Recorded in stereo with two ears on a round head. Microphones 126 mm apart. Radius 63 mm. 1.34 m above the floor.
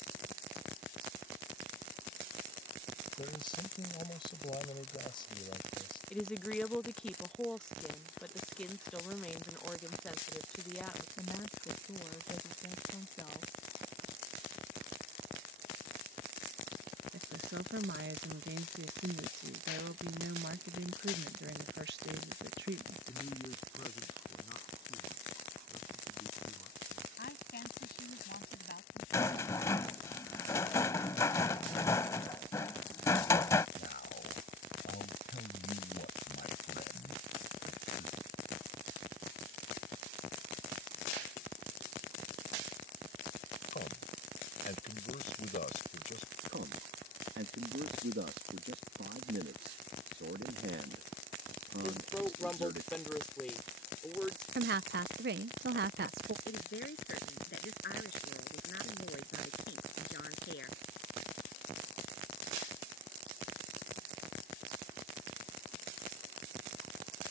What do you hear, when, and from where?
3.2 s a man speaking: 35° left (ahead or behind)
6.1 s a woman speaking: 5° left (ahead or behind)
11.2 s a woman speaking: 25° left (ahead or behind)
17.1 s a woman speaking: 85° right
23.1 s a man speaking: 30° left (ahead or behind)
27.2 s a woman speaking: 70° left (ahead or behind)
29.1 s a rattle: 20° left (ahead or behind)
33.8 s a man speaking: 60° left (ahead or behind)
43.7 s a man speaking: 55° left (ahead or behind)
46.5 s a man speaking: 85° right
51.8 s a woman speaking: 5° left (ahead or behind)
54.5 s a woman speaking: 80° right
56.5 s a woman speaking: 80° left